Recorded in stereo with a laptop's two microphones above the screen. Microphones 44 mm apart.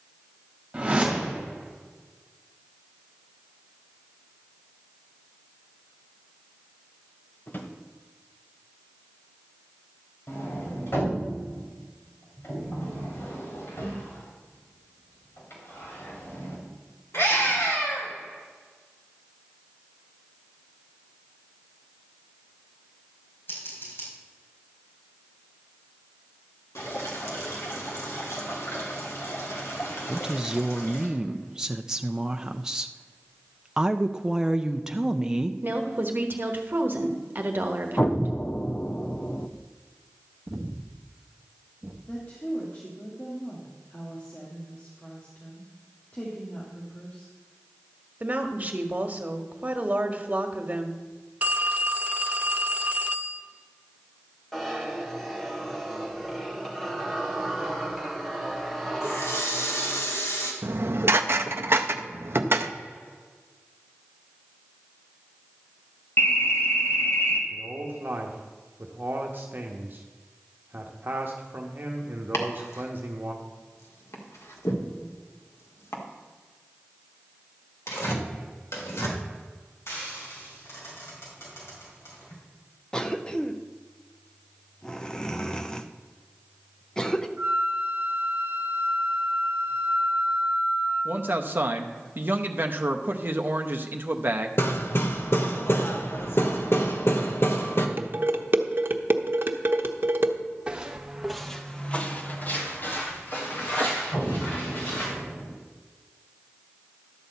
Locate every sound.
0.7 s a whoosh: 25° right (ahead or behind), 2.0 m
7.5 s a drawer: 50° left (ahead or behind), 1.1 m
10.3 s a sliding door: 65° left (ahead or behind), 3 m
17.1 s a scream: 80° left, 4.5 m
23.5 s scissors: 65° left (ahead or behind), 5 m
26.8 s dripping: 80° left, 1.9 m
30.1 s a woman speaking: 15° right (ahead or behind), 0.5 m
35.6 s a woman speaking: 45° right (ahead or behind), 1.1 m
38.0 s an explosion: 35° left (ahead or behind), 0.5 m
40.5 s breathing: 30° right (ahead or behind), 0.7 m
42.1 s a woman speaking: 45° left (ahead or behind), 1.7 m
48.2 s a woman speaking: 35° right (ahead or behind), 1.4 m
51.4 s a phone ringing: 35° right (ahead or behind), 0.6 m
54.5 s a zipper: 10° left (ahead or behind), 1.5 m
59.0 s a running tap: 85° left, 1.5 m
60.6 s dishes clattering: 60° right (ahead or behind), 0.5 m
66.2 s an alarm: 70° left (ahead or behind), 1.2 m
67.5 s a man speaking: 50° right (ahead or behind), 1.0 m
72.3 s chopping: 85° left, 1.7 m
77.9 s tearing paper: 85° left, 2.5 m
79.9 s frying: 75° left (ahead or behind), 4 m
82.9 s a cough: 15° left (ahead or behind), 0.6 m
87.4 s a flute: 60° right (ahead or behind), 1.0 m
91.0 s a man speaking: 45° right (ahead or behind), 0.6 m
94.6 s hammering: 60° left (ahead or behind), 1.1 m
98.0 s dishes clattering: 55° right (ahead or behind), 0.9 m
100.7 s footsteps: 20° right (ahead or behind), 1.4 m; by 105.1 s 55° left (ahead or behind), 3.5 m
104.1 s an explosion: 60° left (ahead or behind), 4 m